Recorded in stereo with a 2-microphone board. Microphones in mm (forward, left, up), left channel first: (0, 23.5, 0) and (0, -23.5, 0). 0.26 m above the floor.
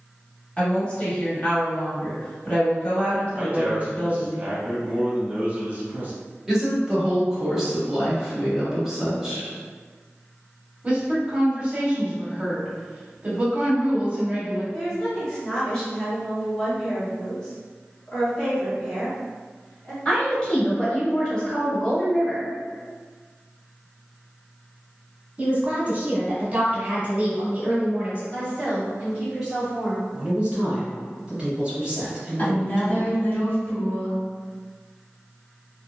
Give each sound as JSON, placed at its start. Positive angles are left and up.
{"t": 0.6, "sound": "a woman speaking", "side_deg": 25, "distance_m": 1.0}
{"t": 3.4, "sound": "a man speaking", "side_deg": -35, "distance_m": 1.2}
{"t": 6.5, "sound": "a woman speaking", "side_deg": -10, "distance_m": 1.1}
{"t": 10.8, "sound": "a woman speaking", "side_deg": -25, "distance_m": 1.0}
{"t": 14.7, "sound": "a woman speaking", "side_deg": 20, "distance_m": 1.6}
{"t": 20.1, "sound": "a woman speaking", "side_deg": 20, "distance_m": 1.1}
{"t": 25.4, "sound": "a woman speaking", "side_deg": -30, "distance_m": 1.5}
{"t": 28.3, "sound": "a woman speaking", "side_deg": -5, "distance_m": 1.6}
{"t": 30.1, "sound": "a man speaking", "side_deg": -25, "distance_m": 1.7}
{"t": 32.4, "sound": "a woman speaking", "side_deg": 40, "distance_m": 1.4}